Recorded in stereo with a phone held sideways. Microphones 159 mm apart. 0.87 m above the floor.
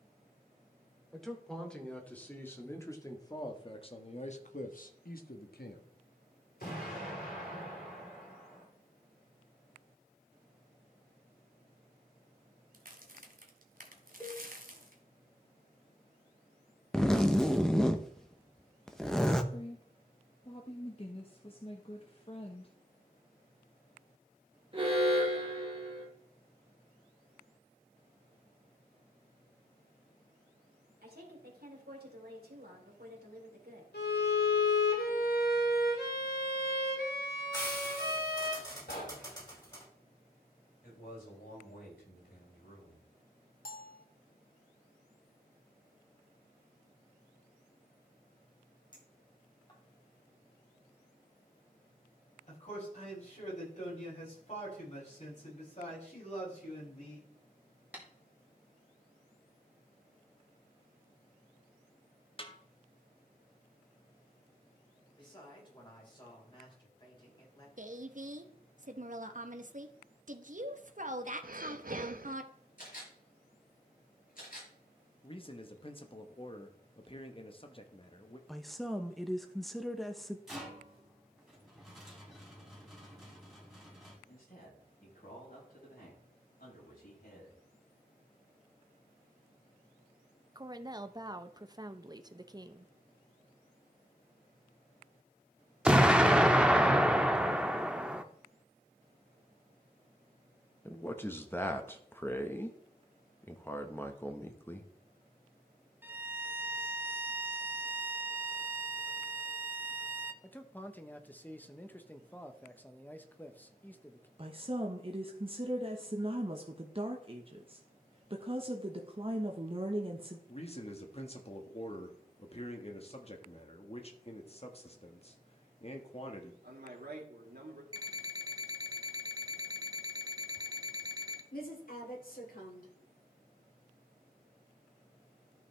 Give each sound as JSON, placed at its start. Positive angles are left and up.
{"t": 1.1, "sound": "a man speaking", "side_deg": 0, "distance_m": 2.5}
{"t": 6.6, "sound": "an explosion", "side_deg": 65, "distance_m": 6.5}
{"t": 12.7, "sound": "a crack", "side_deg": -60, "distance_m": 1.5}
{"t": 14.2, "sound": "a cowbell", "side_deg": -5, "distance_m": 2.0}
{"t": 16.9, "sound": "a zipper", "side_deg": 5, "distance_m": 0.8}
{"t": 19.5, "sound": "a woman speaking", "side_deg": 35, "distance_m": 1.1}
{"t": 24.7, "sound": "an alarm", "side_deg": -35, "distance_m": 2.0}
{"t": 31.0, "sound": "a woman speaking", "side_deg": -75, "distance_m": 3.0}
{"t": 33.9, "sound": "a violin", "side_deg": 80, "distance_m": 2.5}
{"t": 37.5, "sound": "frying", "side_deg": 25, "distance_m": 6.0}
{"t": 38.9, "sound": "knocking", "side_deg": 80, "distance_m": 3.5}
{"t": 40.8, "sound": "a man speaking", "side_deg": 70, "distance_m": 6.0}
{"t": 43.6, "sound": "a bell", "side_deg": 65, "distance_m": 0.7}
{"t": 48.9, "sound": "a clink", "side_deg": 30, "distance_m": 3.0}
{"t": 52.5, "sound": "a man speaking", "side_deg": 45, "distance_m": 6.0}
{"t": 57.9, "sound": "tapping", "side_deg": -10, "distance_m": 2.5}
{"t": 62.4, "sound": "a snare drum", "side_deg": 35, "distance_m": 1.0}
{"t": 65.2, "sound": "a man speaking", "side_deg": 30, "distance_m": 4.0}
{"t": 67.8, "sound": "a woman speaking", "side_deg": -55, "distance_m": 0.9}
{"t": 71.4, "sound": "breathing", "side_deg": -60, "distance_m": 0.6}
{"t": 72.8, "sound": "a camera shutter", "side_deg": 60, "distance_m": 5.5}
{"t": 75.2, "sound": "a man speaking", "side_deg": 35, "distance_m": 0.9}
{"t": 78.5, "sound": "a woman speaking", "side_deg": 0, "distance_m": 0.6}
{"t": 80.5, "sound": "a rattle", "side_deg": 0, "distance_m": 2.5}
{"t": 84.3, "sound": "a man speaking", "side_deg": 60, "distance_m": 5.5}
{"t": 90.5, "sound": "a woman speaking", "side_deg": -25, "distance_m": 0.6}
{"t": 95.8, "sound": "an explosion", "side_deg": -5, "distance_m": 0.7}
{"t": 100.8, "sound": "a man speaking", "side_deg": 15, "distance_m": 1.1}
{"t": 106.0, "sound": "a violin", "side_deg": -10, "distance_m": 0.7}
{"t": 110.4, "sound": "a man speaking", "side_deg": 10, "distance_m": 0.9}
{"t": 114.4, "sound": "a woman speaking", "side_deg": -35, "distance_m": 1.0}
{"t": 120.5, "sound": "a man speaking", "side_deg": 40, "distance_m": 1.4}
{"t": 126.6, "sound": "a man speaking", "side_deg": -75, "distance_m": 3.0}
{"t": 127.9, "sound": "an alarm clock", "side_deg": -25, "distance_m": 0.7}
{"t": 131.5, "sound": "a woman speaking", "side_deg": 65, "distance_m": 3.0}